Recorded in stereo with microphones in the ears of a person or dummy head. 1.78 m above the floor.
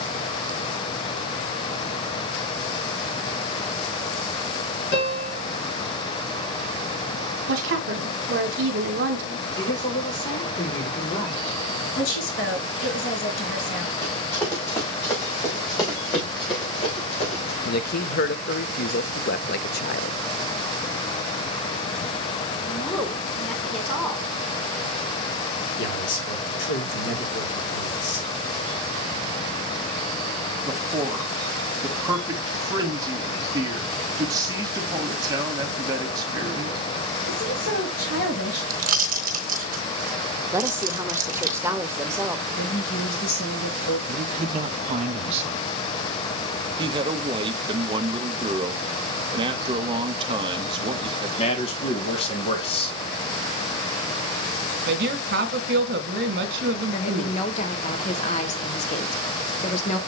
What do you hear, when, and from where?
4.9 s a piano: 70° left (ahead or behind), 2.5 m
7.5 s a woman speaking: 70° right (ahead or behind), 1.2 m
9.6 s a woman speaking: 30° left (ahead or behind), 5.5 m
12.0 s a woman speaking: 85° left, 2.5 m
14.0 s running footsteps: 10° left (ahead or behind), 4.5 m; by 17.6 s 40° left (ahead or behind), 5 m
17.6 s a man speaking: 50° left (ahead or behind), 0.5 m
22.7 s a woman speaking: 10° left (ahead or behind), 3.5 m
25.8 s a man speaking: 80° left, 6 m
30.6 s a man speaking: 20° right (ahead or behind), 2 m
37.3 s a woman speaking: 70° left (ahead or behind), 1.8 m
38.7 s a pop: 50° right (ahead or behind), 0.6 m
40.5 s a woman speaking: 15° right (ahead or behind), 0.9 m
42.6 s a woman speaking: 70° left (ahead or behind), 5.5 m
44.1 s a man speaking: 40° right (ahead or behind), 0.9 m
46.8 s a man speaking: 25° right (ahead or behind), 0.9 m
51.4 s a man speaking: 35° left (ahead or behind), 2.5 m
54.9 s a woman speaking: 65° right (ahead or behind), 1.5 m
56.9 s a woman speaking: 45° left (ahead or behind), 1.2 m